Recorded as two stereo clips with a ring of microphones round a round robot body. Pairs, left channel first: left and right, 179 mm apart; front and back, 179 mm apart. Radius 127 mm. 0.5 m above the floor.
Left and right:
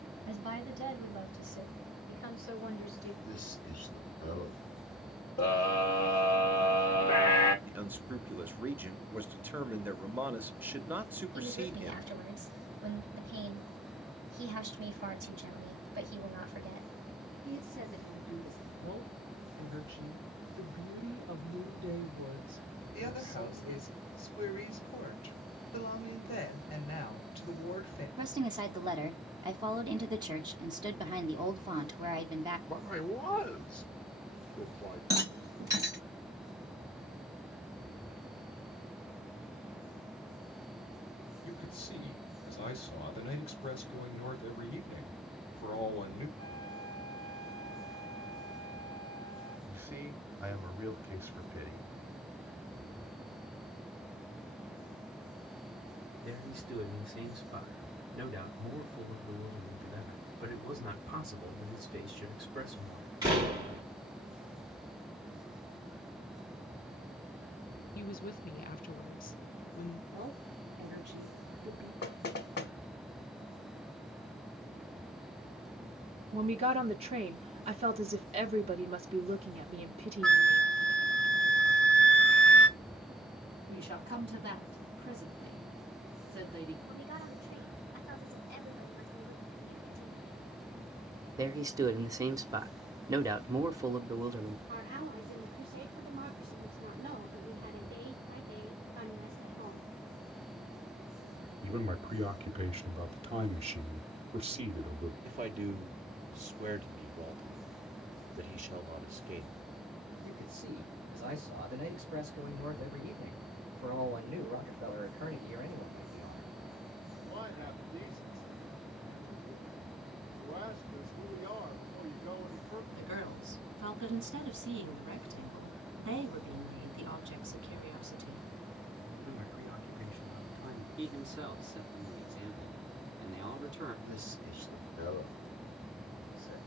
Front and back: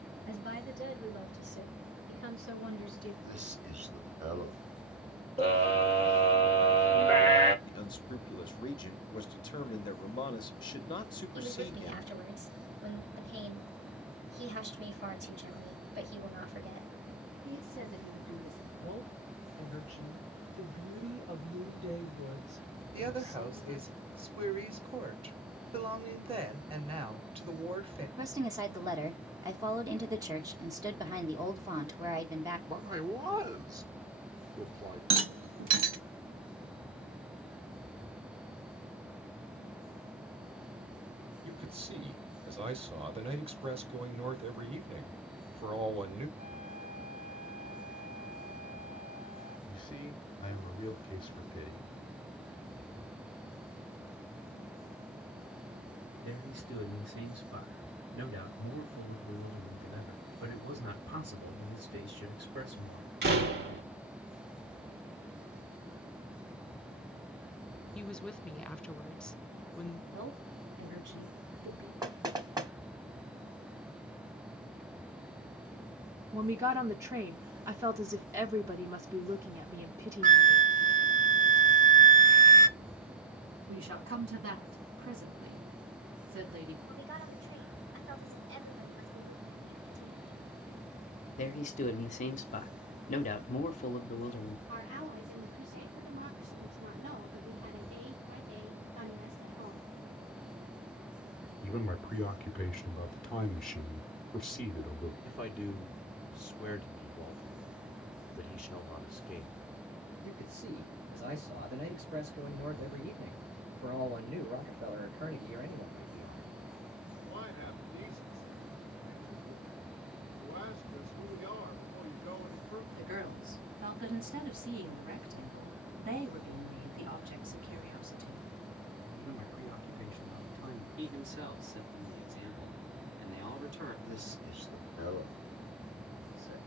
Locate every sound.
0.3 s a woman speaking: 125° right, 3.5 m; by 3.1 s 155° right, 4 m
3.2 s a man speaking: 135° left, 2 m
5.4 s a scream: 150° left, 1.5 m
7.7 s a man speaking: 25° right, 0.8 m
11.3 s a woman speaking: 135° right, 3.5 m
17.4 s a woman speaking: 150° right, 3 m
18.8 s a woman speaking: 140° right, 2.5 m
22.9 s a woman speaking: 140° left, 1.7 m
28.2 s a woman speaking: 130° right, 1.0 m
32.7 s a man speaking: 165° left, 0.9 m
35.1 s a rattle: 170° right, 1.3 m
41.5 s a man speaking: 140° left, 1.6 m
46.4 s a flute: 115° right, 2.5 m
49.7 s a man speaking: 30° right, 1.4 m
56.2 s a man speaking: 155° right, 3 m
63.2 s a door slam: 160° right, 1.1 m
68.0 s a woman speaking: 85° left, 0.9 m
70.1 s a woman speaking: 170° right, 4 m
72.0 s knocking: 115° left, 1.2 m
76.3 s a woman speaking: 115° right, 1.0 m
80.2 s a flute: 175° left, 0.6 m
83.7 s a woman speaking: 155° right, 4 m
86.8 s a woman speaking: 170° right, 3.5 m
91.4 s a man speaking: 25° right, 0.8 m
94.7 s a woman speaking: 150° right, 1.7 m
101.6 s a man speaking: 85° right, 1.3 m
105.2 s a man speaking: 95° right, 1.0 m
110.2 s a man speaking: 135° right, 1.9 m
117.1 s a man speaking: 155° right, 4 m
122.9 s a woman speaking: 120° right, 3 m
129.2 s a man speaking: 160° right, 4.5 m
131.0 s a man speaking: 165° right, 4.5 m
134.0 s a man speaking: 140° right, 3 m